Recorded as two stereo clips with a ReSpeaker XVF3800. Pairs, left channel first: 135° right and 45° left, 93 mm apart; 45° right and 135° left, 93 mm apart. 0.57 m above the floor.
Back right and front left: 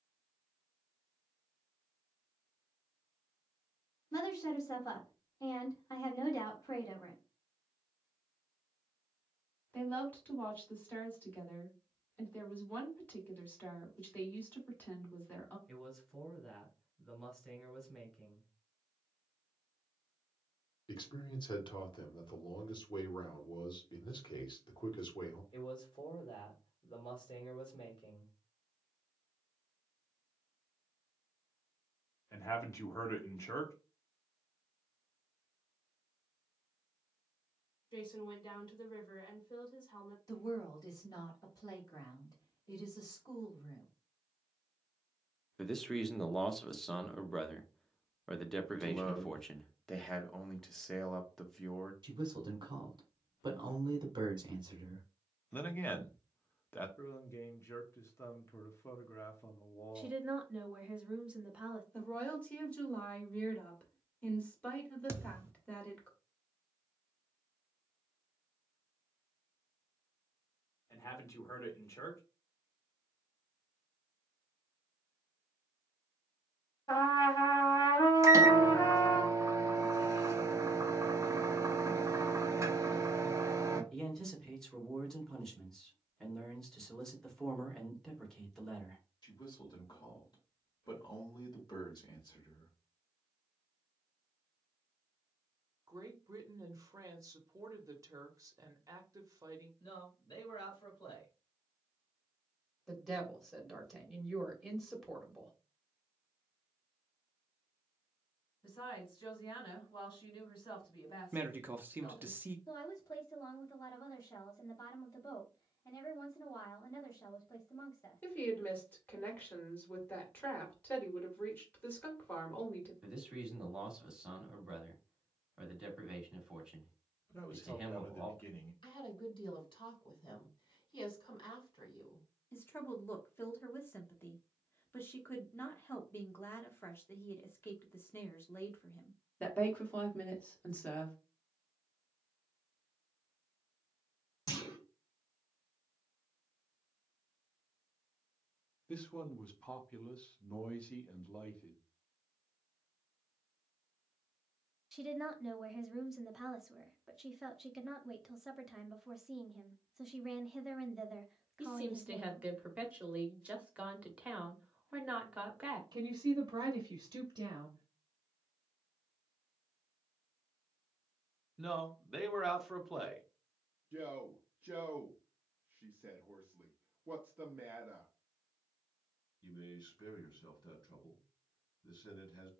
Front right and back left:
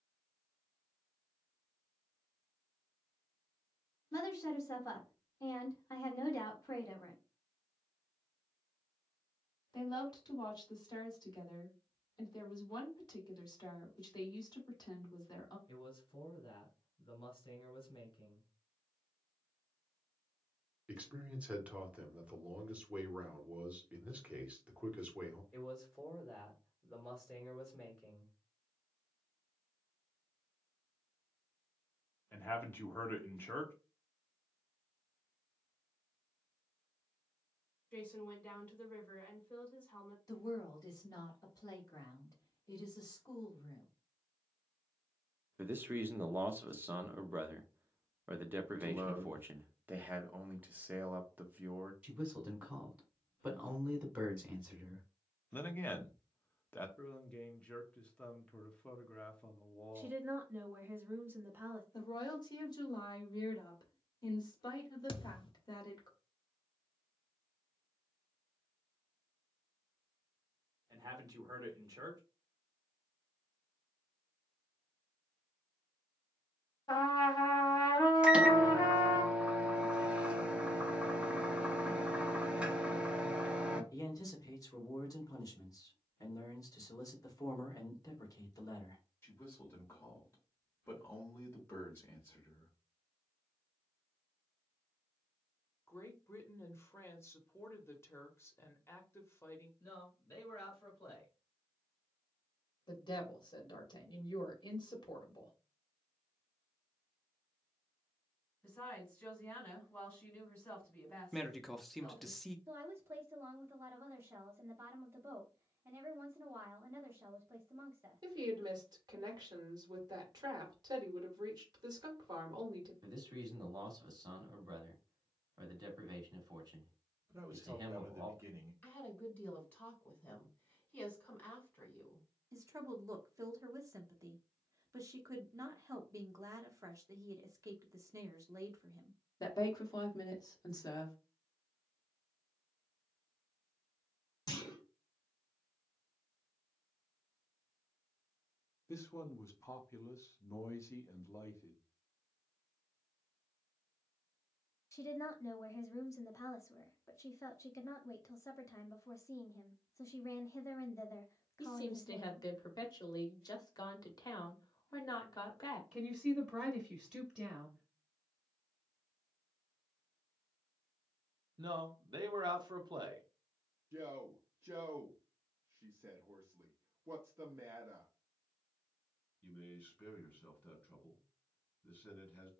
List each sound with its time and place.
4.1 s a woman speaking: 95° right, 1.5 m
9.7 s a woman speaking: 70° right, 2.0 m
15.7 s a man speaking: 50° right, 1.9 m
20.9 s a man speaking: 150° right, 1.2 m
25.5 s a man speaking: 120° right, 1.6 m
32.3 s a man speaking: 100° right, 0.9 m
37.9 s a woman speaking: 115° right, 2 m
40.3 s a woman speaking: 95° right, 1.6 m
45.6 s a man speaking: 145° left, 0.6 m
48.8 s a man speaking: 145° left, 0.6 m
52.0 s a man speaking: 60° left, 1.3 m
55.5 s a man speaking: 90° right, 0.6 m
57.0 s a man speaking: 110° right, 0.7 m
60.0 s a woman speaking: 110° left, 0.9 m
61.9 s a woman speaking: 60° right, 1.7 m
65.1 s a thud: 20° right, 0.6 m
70.9 s a man speaking: 175° left, 1.3 m
76.9 s a trumpet: 90° right, 1.5 m
78.2 s a microwave: 65° left, 0.6 m
83.9 s a man speaking: 50° right, 1.5 m
89.2 s a man speaking: 105° right, 1.5 m
95.9 s a woman speaking: 5° left, 0.9 m
99.8 s a man speaking: 100° right, 1.9 m
102.9 s a woman speaking: 45° right, 1.4 m
108.6 s a woman speaking: 110° right, 2.5 m
111.3 s a man speaking: 45° left, 0.6 m
112.7 s a woman speaking: 175° right, 0.8 m
118.2 s a woman speaking: 160° left, 1.5 m
123.0 s a man speaking: 125° left, 1.4 m
127.3 s a man speaking: 175° left, 1.5 m
128.8 s a woman speaking: 115° right, 2 m
132.5 s a woman speaking: 170° left, 0.8 m
139.4 s a woman speaking: 70° right, 1.2 m
144.5 s a clunk: 90° right, 1.3 m
148.9 s a man speaking: 70° right, 0.7 m
154.9 s a woman speaking: 40° right, 0.8 m
161.6 s a woman speaking: 25° right, 1.0 m
165.9 s a woman speaking: 55° left, 1.0 m
171.6 s a man speaking: 130° left, 0.9 m
173.9 s a man speaking: 100° left, 0.7 m
179.4 s a man speaking: 110° right, 2.5 m